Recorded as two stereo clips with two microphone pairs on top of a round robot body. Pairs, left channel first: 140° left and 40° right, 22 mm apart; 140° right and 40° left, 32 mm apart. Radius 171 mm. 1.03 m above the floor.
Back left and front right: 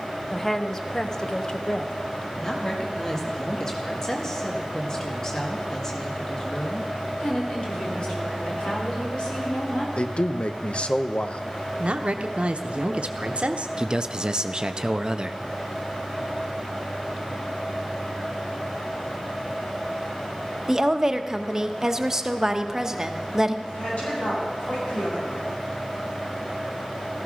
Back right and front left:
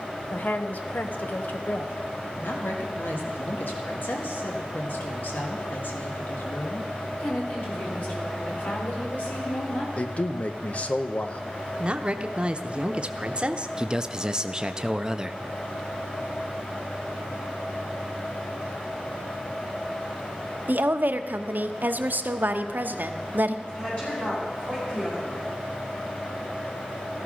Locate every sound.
0.3 s a woman speaking: 150° right, 1.0 m; by 1.9 s 170° right, 1.7 m
2.4 s a woman speaking: 155° right, 2 m
7.2 s a woman speaking: 170° right, 4 m
10.0 s a man speaking: 170° left, 0.8 m
11.8 s a woman speaking: 10° right, 0.9 m
13.8 s a man speaking: 5° left, 0.9 m
20.7 s a woman speaking: 30° left, 1.1 m
23.7 s a woman speaking: 165° left, 10 m